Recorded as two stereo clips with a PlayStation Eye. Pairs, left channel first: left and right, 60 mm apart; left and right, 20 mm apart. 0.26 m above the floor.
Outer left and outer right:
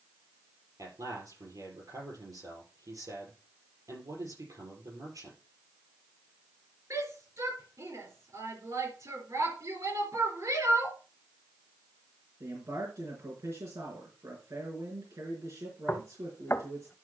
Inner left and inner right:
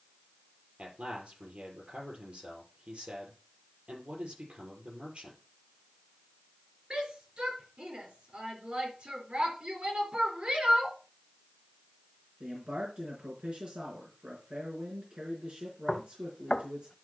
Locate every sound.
0.8 s a man speaking: 75° right (ahead or behind), 5 m
6.9 s a shout: 65° right (ahead or behind), 4 m
12.4 s a man speaking: 70° right (ahead or behind), 3.5 m
15.9 s knocking: 40° left (ahead or behind), 0.9 m